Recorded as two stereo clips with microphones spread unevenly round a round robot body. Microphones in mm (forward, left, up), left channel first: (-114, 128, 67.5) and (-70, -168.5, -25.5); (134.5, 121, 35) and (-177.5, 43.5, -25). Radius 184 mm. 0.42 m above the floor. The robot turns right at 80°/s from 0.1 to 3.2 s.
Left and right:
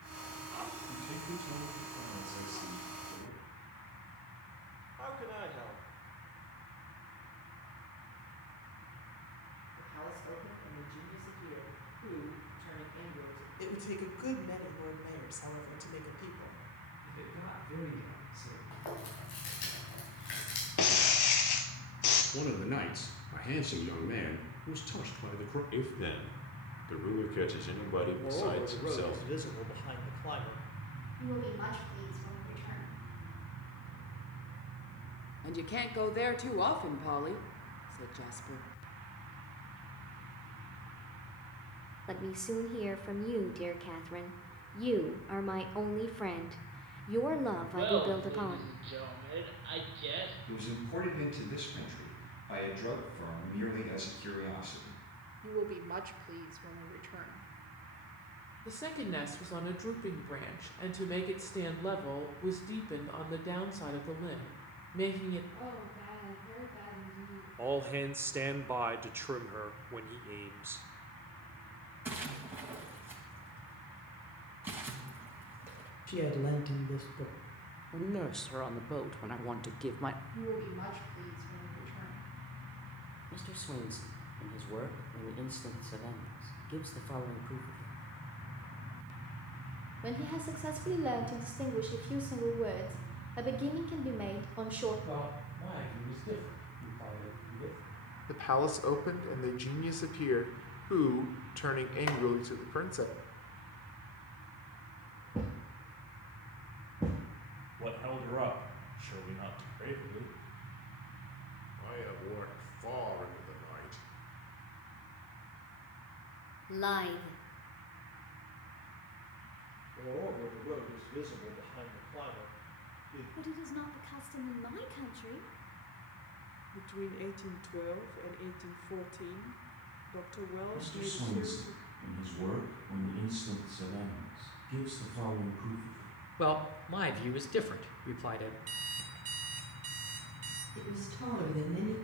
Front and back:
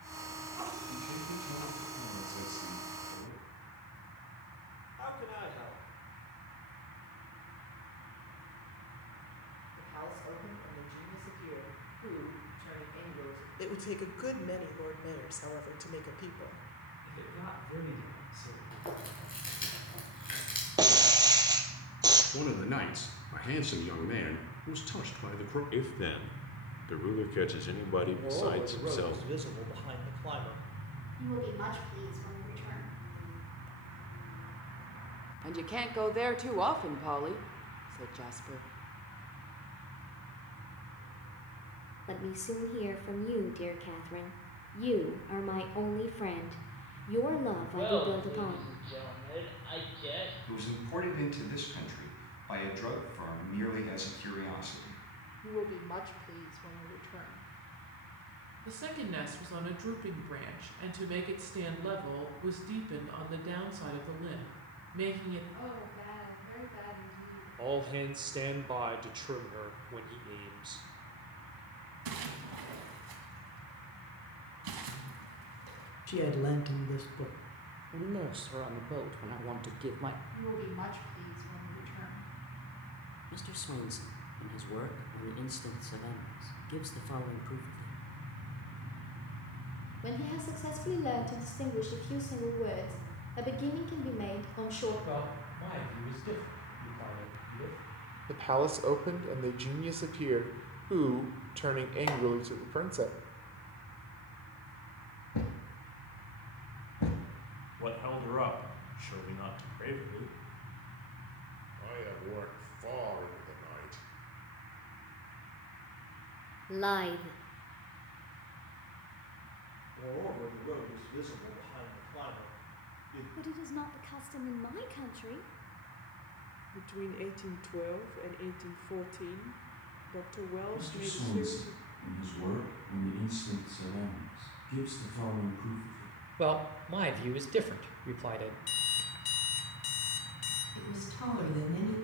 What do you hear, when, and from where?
0.9 s a man speaking: 165° right, 5 m; by 3.4 s 20° left, 5 m
5.0 s a man speaking: 20° right, 1.5 m
9.8 s a man speaking: 40° left, 8 m
13.6 s a woman speaking: 65° left, 1.4 m
17.0 s a man speaking: 40° left, 5.5 m
18.7 s chewing: 80° left, 3.5 m
20.8 s breaking glass: 115° left, 1.4 m
22.3 s a man speaking: 35° left, 1.1 m
25.7 s a man speaking: 55° left, 1.0 m
28.2 s a man speaking: 170° left, 1.5 m
31.2 s a woman speaking: 130° left, 3.5 m
35.4 s a woman speaking: 145° left, 0.9 m
42.1 s a woman speaking: 50° right, 0.8 m
47.7 s laughter: 80° right, 1.1 m
50.5 s a man speaking: 35° left, 3.5 m
55.4 s a woman speaking: 70° right, 1.0 m
58.6 s a woman speaking: 170° right, 1.4 m
65.5 s a woman speaking: 20° left, 5 m
67.6 s a man speaking: 125° right, 0.8 m
72.0 s a splash: 160° right, 2.5 m
76.1 s a man speaking: 25° left, 1.3 m
77.9 s a woman speaking: 140° right, 0.9 m
80.3 s a woman speaking: 45° left, 3.5 m
83.3 s a man speaking: 10° right, 1.0 m
90.0 s a woman speaking: 50° right, 0.9 m
95.0 s a man speaking: 10° left, 1.9 m
98.3 s a man speaking: 140° left, 1.0 m
102.1 s chopping: 90° left, 1.0 m
105.3 s a thud: 10° left, 1.8 m
107.8 s a man speaking: 20° right, 1.7 m
111.8 s a man speaking: 150° left, 1.6 m
116.7 s a woman speaking: 110° left, 0.9 m
120.0 s a man speaking: straight ahead, 6.5 m
123.4 s a woman speaking: 65° left, 0.8 m
126.7 s a woman speaking: 60° left, 0.7 m
130.7 s a man speaking: 25° right, 5 m
136.4 s a man speaking: 145° left, 1.3 m
138.7 s an alarm clock: 25° right, 0.9 m
140.8 s a woman speaking: 30° left, 4.5 m